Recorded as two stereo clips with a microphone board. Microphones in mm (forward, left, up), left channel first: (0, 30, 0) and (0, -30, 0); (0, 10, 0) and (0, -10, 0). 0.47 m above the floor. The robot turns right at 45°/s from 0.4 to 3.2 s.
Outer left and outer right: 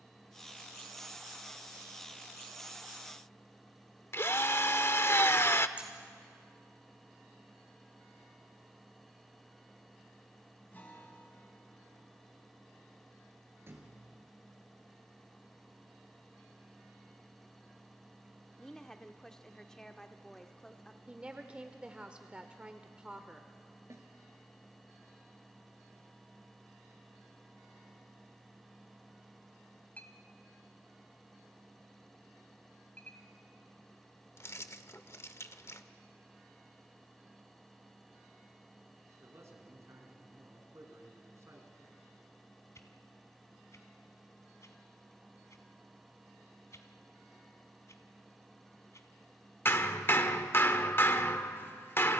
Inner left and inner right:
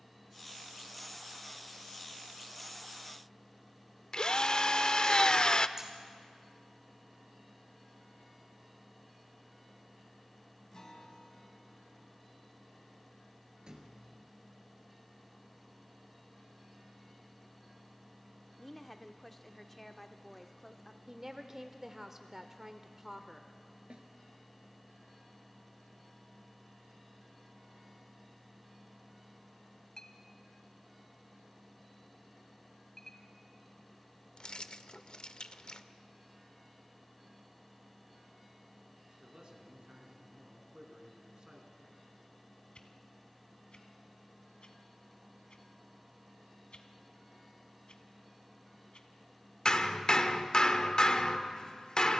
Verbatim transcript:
Nina had been pushed in her chair by the boys close up. He never came to the house without trying to paw her.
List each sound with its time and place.
4.1 s a drill: 45° left (ahead or behind), 0.6 m
5.8 s scissors: 20° right (ahead or behind), 3.5 m
10.7 s a guitar: 35° left (ahead or behind), 3 m
13.7 s a thud: 40° right (ahead or behind), 3 m
18.6 s a woman speaking: 10° left (ahead or behind), 0.9 m
21.1 s a woman speaking: 20° right (ahead or behind), 1.1 m
23.9 s a snare drum: 60° right (ahead or behind), 1.8 m
30.0 s a clink: 30° left (ahead or behind), 2 m
34.4 s keys jangling: 50° left (ahead or behind), 0.8 m
39.1 s a man speaking: 55° right (ahead or behind), 4 m
42.8 s a whoosh: 60° left (ahead or behind), 1.4 m
49.6 s hammering: 40° left (ahead or behind), 1.2 m